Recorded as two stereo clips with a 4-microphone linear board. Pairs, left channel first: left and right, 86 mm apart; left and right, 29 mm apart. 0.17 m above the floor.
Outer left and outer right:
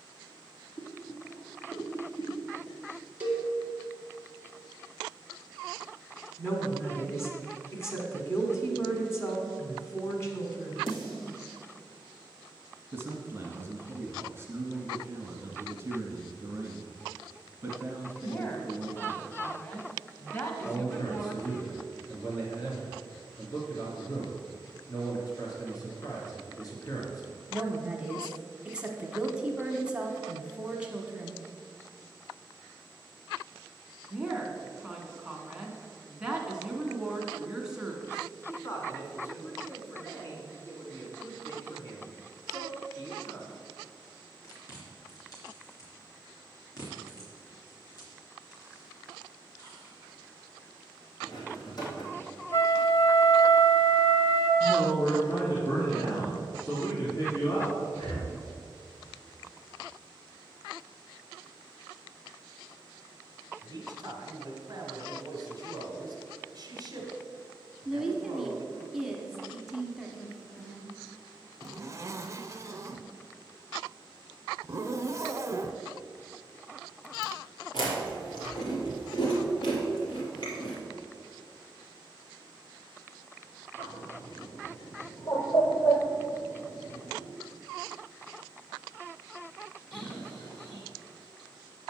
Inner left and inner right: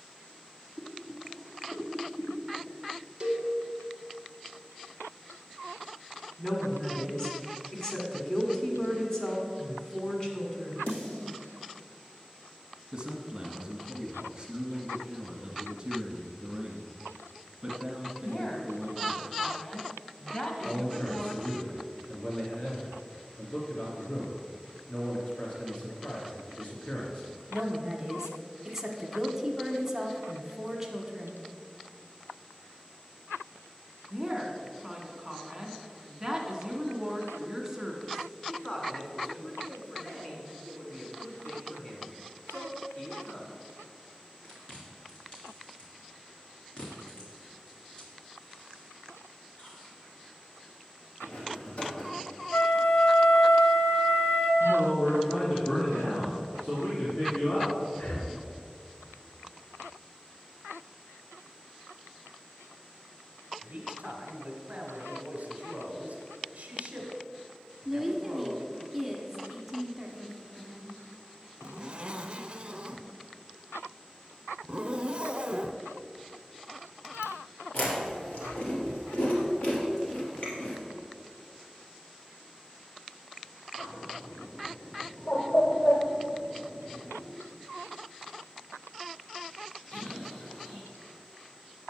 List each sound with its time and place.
0.8 s boiling: 45° left (ahead or behind), 1.8 m
3.2 s a cowbell: 20° right (ahead or behind), 1.9 m
6.4 s a woman speaking: 30° left (ahead or behind), 1.7 m
10.9 s a snare drum: 65° left (ahead or behind), 3 m
12.9 s a man speaking: 30° right (ahead or behind), 1.6 m
18.2 s a woman speaking: 30° left (ahead or behind), 1.5 m
20.6 s a man speaking: 50° left (ahead or behind), 2.5 m
27.5 s a woman speaking: 15° right (ahead or behind), 1.1 m
34.1 s a woman speaking: 10° right (ahead or behind), 1.4 m
38.5 s a man speaking: 35° left (ahead or behind), 2 m
44.4 s chewing: 45° left (ahead or behind), 3 m
51.2 s a rattle: 50° left (ahead or behind), 2 m
52.5 s a flute: 85° left, 2 m
54.6 s a man speaking: 40° left (ahead or behind), 2 m
57.9 s breathing: 70° left (ahead or behind), 3 m
63.6 s a man speaking: 45° right (ahead or behind), 1.5 m
67.8 s a woman speaking: 5° right (ahead or behind), 1.0 m
71.6 s a zipper: 35° right (ahead or behind), 0.6 m
77.7 s chewing: 60° left (ahead or behind), 2.5 m
83.8 s a bird: 80° left, 2.5 m
89.9 s a bird: 50° left (ahead or behind), 2.5 m